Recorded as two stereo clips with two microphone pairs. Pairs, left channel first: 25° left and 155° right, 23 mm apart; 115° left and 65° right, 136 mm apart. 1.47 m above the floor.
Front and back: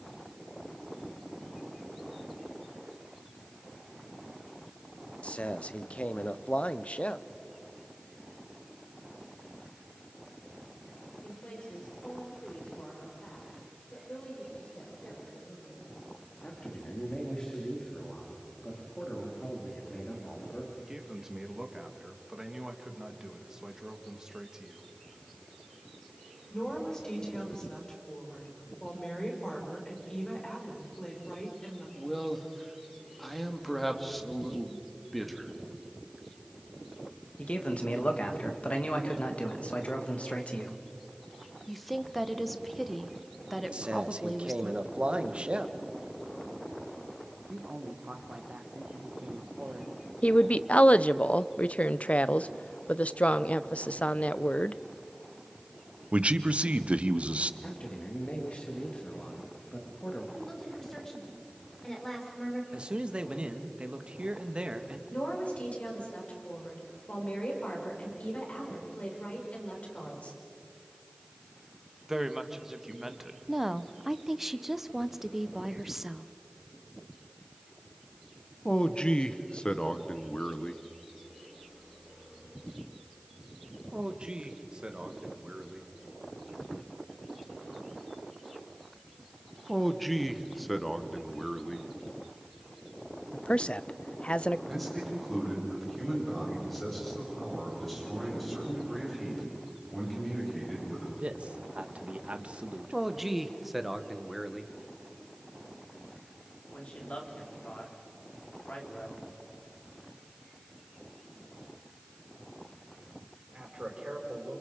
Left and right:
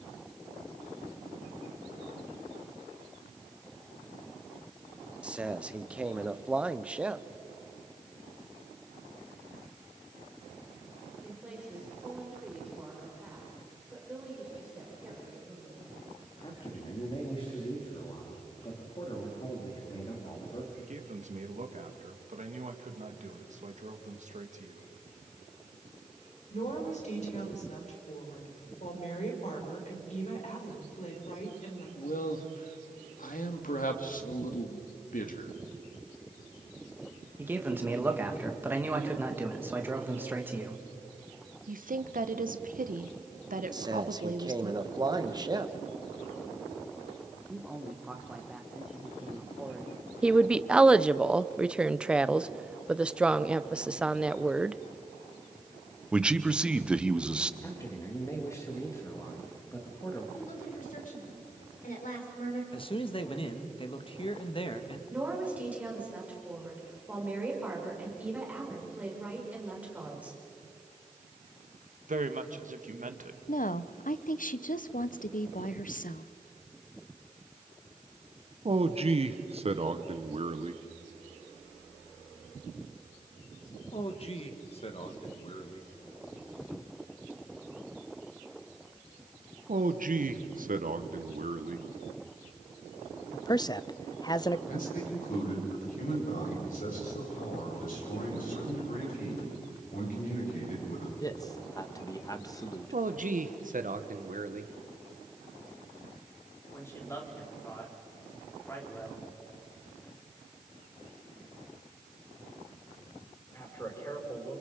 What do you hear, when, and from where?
5.2 s a man speaking: 15° left, 0.9 m
11.2 s a woman speaking: 15° left, 5 m
16.4 s a man speaking: 60° left, 3.5 m
20.8 s a man speaking: 95° right, 2.5 m
26.5 s a woman speaking: 80° left, 5 m
32.0 s a man speaking: 105° left, 2 m
37.4 s a man speaking: 10° left, 2.5 m
41.7 s a woman speaking: 65° right, 1.2 m
43.7 s a man speaking: 125° right, 1.4 m
47.5 s a man speaking: 150° right, 1.5 m
50.2 s a woman speaking: 15° left, 0.7 m
56.1 s a man speaking: 150° right, 0.9 m
57.6 s a man speaking: 45° left, 2.5 m
60.4 s a woman speaking: 95° left, 6 m
62.7 s a man speaking: 160° left, 1.6 m
65.1 s a woman speaking: 15° left, 6 m
72.1 s a woman speaking: 85° right, 1.6 m
73.5 s a woman speaking: 120° left, 0.8 m
78.7 s a man speaking: 25° right, 1.1 m
83.9 s a man speaking: 155° left, 2 m
89.7 s a man speaking: 65° right, 1.3 m
93.3 s a man speaking: 50° left, 0.5 m
94.7 s a man speaking: 105° left, 9.5 m
101.2 s a man speaking: 175° left, 1.5 m
102.9 s a man speaking: 75° right, 1.5 m
106.7 s a man speaking: 45° left, 4.5 m
113.5 s a man speaking: straight behind, 5.5 m